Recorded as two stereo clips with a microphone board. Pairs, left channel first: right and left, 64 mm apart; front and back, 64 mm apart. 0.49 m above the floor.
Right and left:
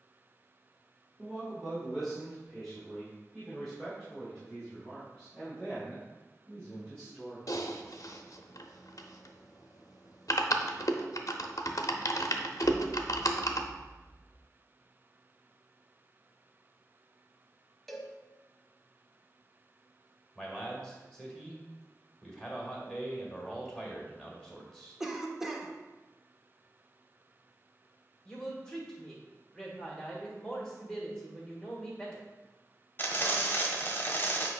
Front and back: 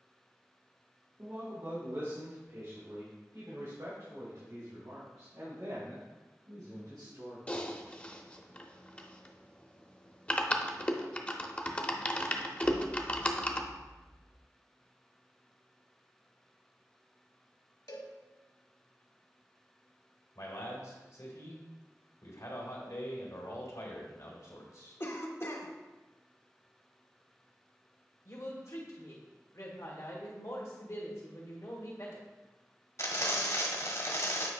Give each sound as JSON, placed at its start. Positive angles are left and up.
{"t": 1.2, "sound": "a man speaking", "azimuth_deg": 180, "distance_m": 1.5}
{"t": 7.5, "sound": "typing on a keyboard", "azimuth_deg": -70, "distance_m": 0.6}
{"t": 12.6, "sound": "an explosion", "azimuth_deg": 40, "distance_m": 2.5}
{"t": 17.9, "sound": "a cowbell", "azimuth_deg": 0, "distance_m": 0.8}
{"t": 20.4, "sound": "a man speaking", "azimuth_deg": -5, "distance_m": 2.0}
{"t": 25.0, "sound": "a cough", "azimuth_deg": 10, "distance_m": 1.1}
{"t": 28.2, "sound": "a woman speaking", "azimuth_deg": -10, "distance_m": 1.8}
{"t": 33.0, "sound": "frying", "azimuth_deg": -30, "distance_m": 1.3}